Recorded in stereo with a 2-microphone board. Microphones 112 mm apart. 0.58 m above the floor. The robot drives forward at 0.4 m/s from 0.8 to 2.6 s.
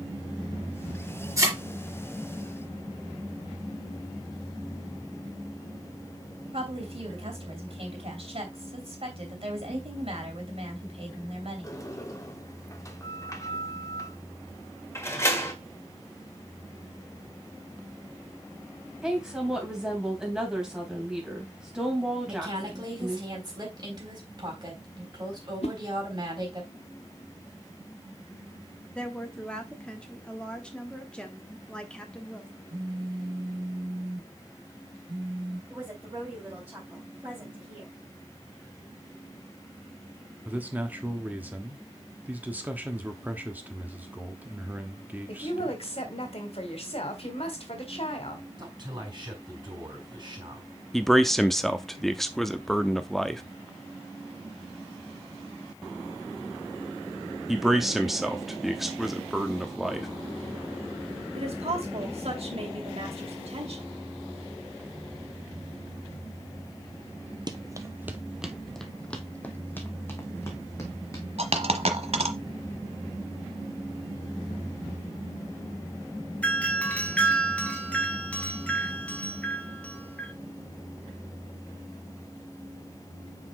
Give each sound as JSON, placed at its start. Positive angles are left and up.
{"t": 1.4, "sound": "a thud", "side_deg": -30, "distance_m": 3.0}
{"t": 6.5, "sound": "a woman speaking", "side_deg": -55, "distance_m": 3.0}
{"t": 11.6, "sound": "a sliding door", "side_deg": 30, "distance_m": 1.1}
{"t": 14.9, "sound": "a door slam", "side_deg": 25, "distance_m": 1.5}
{"t": 19.0, "sound": "a woman speaking", "side_deg": -5, "distance_m": 3.0}
{"t": 22.3, "sound": "a woman speaking", "side_deg": -35, "distance_m": 4.0}
{"t": 25.6, "sound": "a whoosh", "side_deg": 60, "distance_m": 1.2}
{"t": 28.9, "sound": "a woman speaking", "side_deg": 10, "distance_m": 1.1}
{"t": 32.7, "sound": "a phone buzzing", "side_deg": -35, "distance_m": 1.2}
{"t": 35.7, "sound": "a woman speaking", "side_deg": -20, "distance_m": 3.5}
{"t": 40.5, "sound": "a man speaking", "side_deg": -15, "distance_m": 1.2}
{"t": 45.3, "sound": "a woman speaking", "side_deg": 60, "distance_m": 2.0}
{"t": 48.6, "sound": "a man speaking", "side_deg": -40, "distance_m": 4.5}
{"t": 50.9, "sound": "a man speaking", "side_deg": 5, "distance_m": 0.6}
{"t": 57.5, "sound": "a man speaking", "side_deg": 0, "distance_m": 1.1}
{"t": 61.4, "sound": "a woman speaking", "side_deg": -60, "distance_m": 2.5}
{"t": 67.5, "sound": "running footsteps", "side_deg": -40, "distance_m": 0.7}
{"t": 71.4, "sound": "a dropped coin", "side_deg": -65, "distance_m": 0.9}
{"t": 76.4, "sound": "a doorbell", "side_deg": 15, "distance_m": 1.6}